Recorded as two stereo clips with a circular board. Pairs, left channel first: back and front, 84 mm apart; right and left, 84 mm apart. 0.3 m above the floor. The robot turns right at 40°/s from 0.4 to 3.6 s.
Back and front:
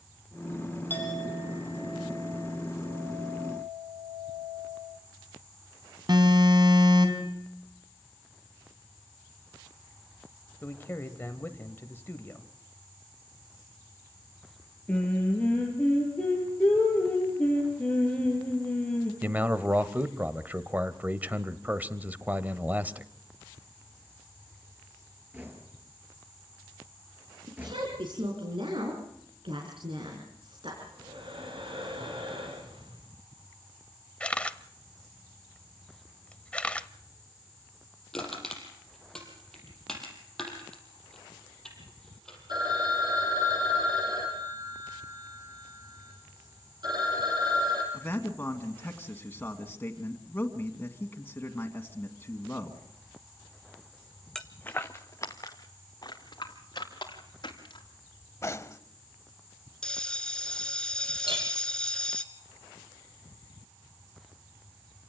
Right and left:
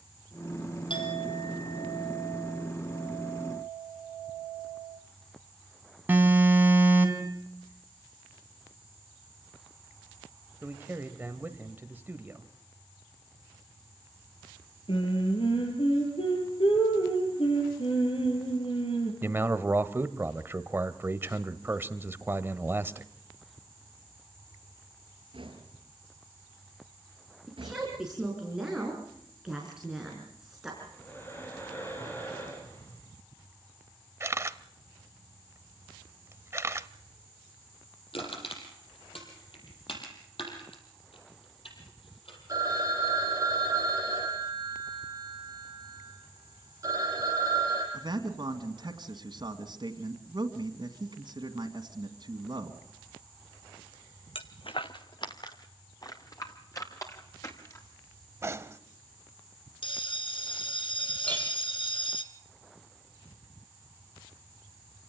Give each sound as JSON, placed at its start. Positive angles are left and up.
{"t": 0.9, "sound": "a clink", "azimuth_deg": -115, "distance_m": 5.5}
{"t": 6.1, "sound": "an alarm", "azimuth_deg": 25, "distance_m": 3.0}
{"t": 10.6, "sound": "a man speaking", "azimuth_deg": 140, "distance_m": 1.2}
{"t": 14.9, "sound": "singing", "azimuth_deg": -105, "distance_m": 6.0}
{"t": 19.2, "sound": "a man speaking", "azimuth_deg": 55, "distance_m": 1.1}
{"t": 25.3, "sound": "knocking", "azimuth_deg": 70, "distance_m": 4.5}
{"t": 27.5, "sound": "a woman speaking", "azimuth_deg": 5, "distance_m": 4.5}
{"t": 30.8, "sound": "breathing", "azimuth_deg": -25, "distance_m": 6.5}
{"t": 34.2, "sound": "a camera shutter", "azimuth_deg": 115, "distance_m": 0.8}
{"t": 38.1, "sound": "crushing", "azimuth_deg": -95, "distance_m": 6.5}
{"t": 42.5, "sound": "a phone ringing", "azimuth_deg": 40, "distance_m": 7.5}
{"t": 47.9, "sound": "a man speaking", "azimuth_deg": 115, "distance_m": 2.5}
{"t": 54.4, "sound": "footsteps", "azimuth_deg": -95, "distance_m": 1.2}
{"t": 58.4, "sound": "cutlery clinking", "azimuth_deg": 135, "distance_m": 0.9}
{"t": 59.8, "sound": "a bell", "azimuth_deg": -100, "distance_m": 1.8}
{"t": 61.2, "sound": "a clink", "azimuth_deg": -15, "distance_m": 5.5}